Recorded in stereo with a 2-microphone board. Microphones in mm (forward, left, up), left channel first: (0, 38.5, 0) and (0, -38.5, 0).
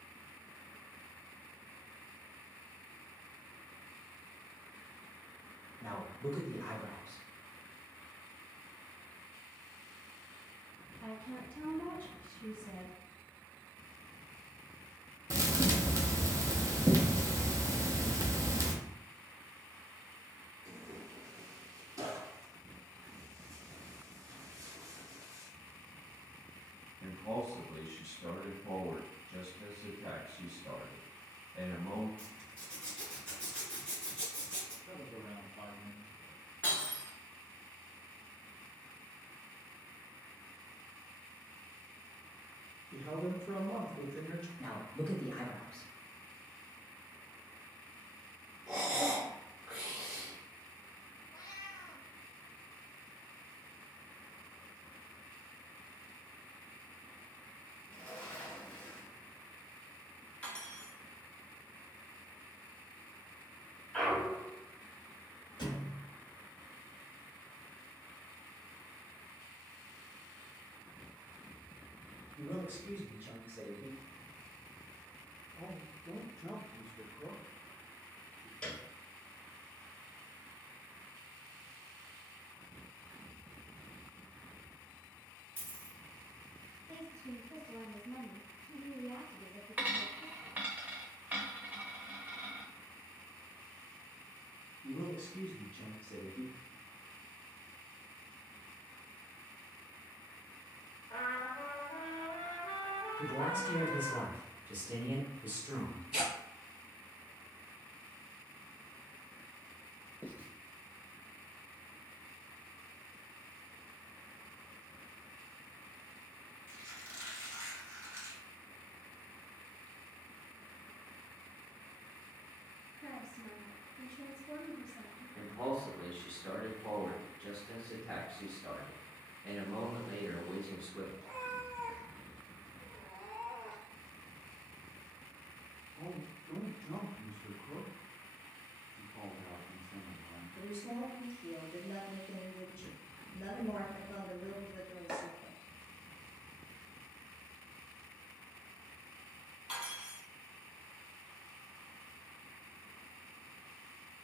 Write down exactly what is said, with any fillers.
Now, look at the eyebrows. I can't tell much, she said. Impulsively, she started forward, just as the taxi started. In a moment, that was around five minutes. He held him for a month within her. Now, look at the eyebrows. You will excuse me, Chunky said again. Oh, don't jump, Mister Crook. Thanks between Crystal and his money, he reacted as if it was no Crystal. You will excuse me, Chunky said again. For the last year of his life, Justinian was strong. Impulsively, she started forward, just as the taxi started, and a moment later, whizzing swiftly. Oh, don't jump, Mister Crook, she called out in semi-line. The small Pinocchio did not make any movement. Nothing more than found the little glittering circle.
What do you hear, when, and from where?
5.8 s a man speaking: 30° left (ahead or behind), 1.6 m
11.0 s a woman speaking: 20° left (ahead or behind), 1.6 m
15.3 s a thud: 45° right (ahead or behind), 0.6 m
20.6 s tearing paper: 45° right (ahead or behind), 0.8 m
27.0 s a man speaking: 45° left (ahead or behind), 1.8 m
32.2 s a zipper: 10° left (ahead or behind), 1.5 m
34.9 s a man speaking: centre (ahead or behind), 1.8 m
36.6 s breaking glass: 25° left (ahead or behind), 1.0 m
42.9 s a man speaking: 15° left (ahead or behind), 1.1 m
44.6 s a man speaking: 20° left (ahead or behind), 1.6 m
48.7 s breathing: 10° right (ahead or behind), 1.3 m
51.3 s a cat meowing: 60° left (ahead or behind), 0.5 m
57.9 s a sliding door: 15° left (ahead or behind), 1.4 m
60.4 s cutlery clinking: 15° left (ahead or behind), 0.7 m
63.9 s a clunk: 5° left (ahead or behind), 1.3 m
65.6 s a thud: 90° left, 1.2 m
72.4 s a man speaking: 25° right (ahead or behind), 1.2 m
75.5 s a man speaking: 5° left (ahead or behind), 1.7 m
78.6 s a piano: 10° left (ahead or behind), 1.0 m
85.6 s a dropped coin: 25° right (ahead or behind), 0.8 m
86.9 s a woman speaking: 35° right (ahead or behind), 1.4 m
89.8 s a dropped coin: 15° right (ahead or behind), 0.6 m
94.8 s a man speaking: 20° left (ahead or behind), 1.1 m
101.1 s a trumpet: 70° left (ahead or behind), 1.0 m
103.2 s a man speaking: 25° right (ahead or behind), 1.1 m
106.1 s tearing paper: 15° right (ahead or behind), 1.8 m
110.2 s writing: 25° right (ahead or behind), 0.6 m
116.7 s a squeak: 30° right (ahead or behind), 1.2 m
123.0 s a woman speaking: 20° left (ahead or behind), 2.0 m
125.3 s a man speaking: 15° left (ahead or behind), 1.2 m
131.2 s a cat meowing: 60° left (ahead or behind), 1.4 m
135.9 s a man speaking: 20° left (ahead or behind), 1.2 m
140.6 s a woman speaking: 30° left (ahead or behind), 1.2 m
145.1 s chopping: 5° left (ahead or behind), 1.2 m
149.7 s cutlery clinking: 15° right (ahead or behind), 1.5 m